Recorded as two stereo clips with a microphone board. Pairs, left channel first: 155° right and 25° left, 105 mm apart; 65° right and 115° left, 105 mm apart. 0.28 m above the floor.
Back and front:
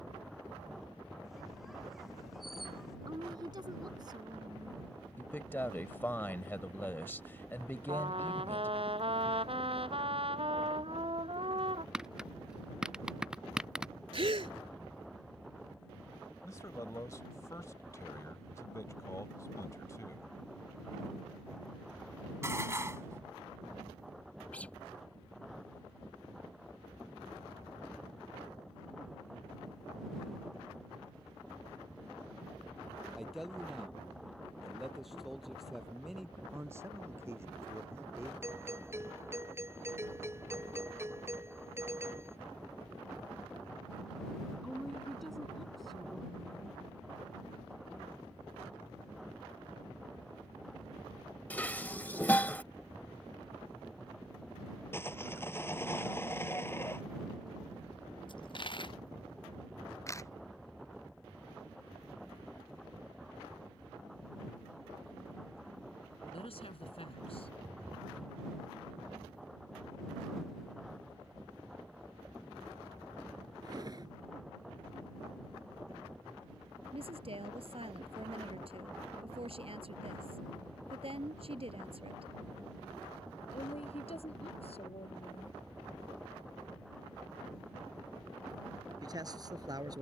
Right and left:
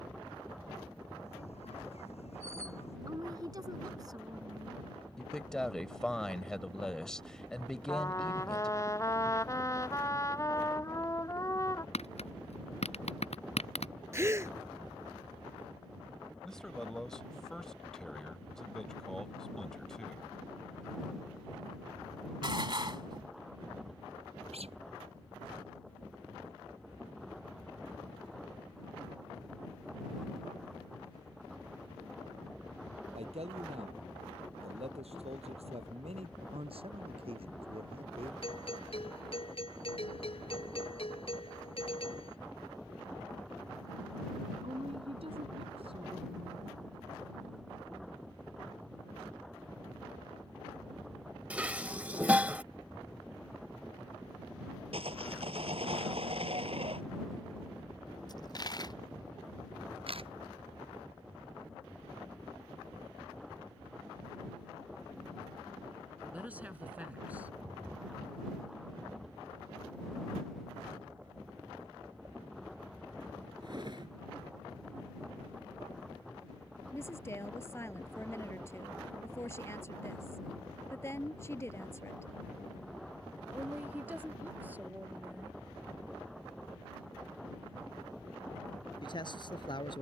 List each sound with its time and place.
1.2 s a squeak: 65° right
3.1 s a woman speaking: 65° left
5.2 s a man speaking: 140° right
7.9 s a trumpet: 5° right
11.9 s tapping: 60° right
14.1 s a gasp: 50° left
16.4 s a man speaking: 145° right
22.4 s dishes clattering: 80° left
24.5 s a guitar: 125° left
33.1 s a man speaking: 110° left
36.4 s a man speaking: 90° left
38.4 s a doorbell: 40° right
44.6 s a woman speaking: 115° left
51.5 s dishes clattering: 165° left
54.9 s sawing: 135° left
58.3 s a dropped coin: 115° right
60.1 s a camera shutter: 140° left
66.3 s a man speaking: 170° right
67.6 s a splash: 75° left
73.6 s a drawer: 70° left
76.9 s a woman speaking: 5° right
83.5 s a woman speaking: 175° right
89.0 s a man speaking: 30° right